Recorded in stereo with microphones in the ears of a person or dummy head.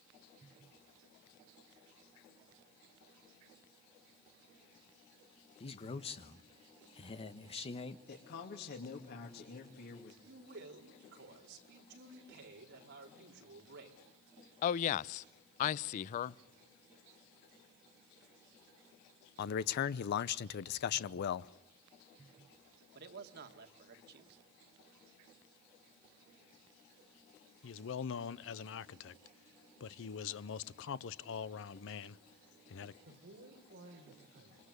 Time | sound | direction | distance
5.6 | a man speaking | 35° left (ahead or behind) | 1.2 m
8.1 | a man speaking | 60° left (ahead or behind) | 2.5 m
10.2 | a man speaking | 55° right (ahead or behind) | 4.5 m
14.6 | a woman speaking | 45° left (ahead or behind) | 0.6 m
19.4 | a man speaking | 55° left (ahead or behind) | 0.6 m
22.9 | a man speaking | 60° right (ahead or behind) | 1.8 m
27.6 | a man speaking | 70° left (ahead or behind) | 0.7 m
33.0 | a man speaking | 50° right (ahead or behind) | 5 m